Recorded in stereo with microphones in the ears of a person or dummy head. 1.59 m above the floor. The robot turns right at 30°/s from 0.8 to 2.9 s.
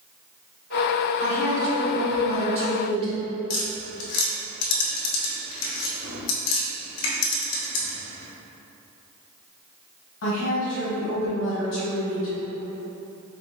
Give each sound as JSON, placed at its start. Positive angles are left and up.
{"t": 1.2, "sound": "a woman speaking", "azimuth_deg": -85, "distance_m": 2.0}
{"t": 3.5, "sound": "tapping", "side_deg": 80, "distance_m": 1.3}
{"t": 10.2, "sound": "a woman speaking", "side_deg": 70, "distance_m": 1.4}